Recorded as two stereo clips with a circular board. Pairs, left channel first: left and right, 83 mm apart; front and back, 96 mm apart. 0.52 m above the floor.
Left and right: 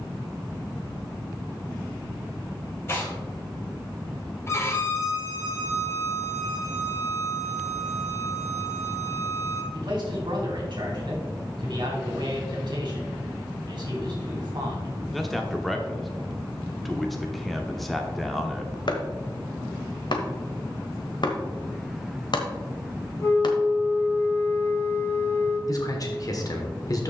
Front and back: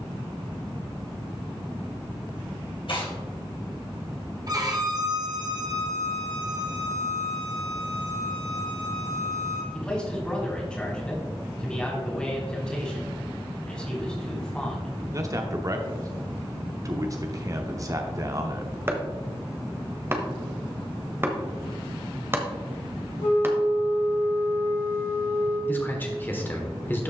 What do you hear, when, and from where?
2.9 s tearing paper: 25° left, 3.5 m
4.5 s a violin: 140° left, 1.3 m
9.7 s a man speaking: 75° right, 2.5 m
15.1 s a man speaking: 175° left, 0.8 m
18.9 s chopping: 115° left, 1.2 m
23.2 s a flute: 30° left, 3 m
25.7 s a man speaking: 65° left, 1.6 m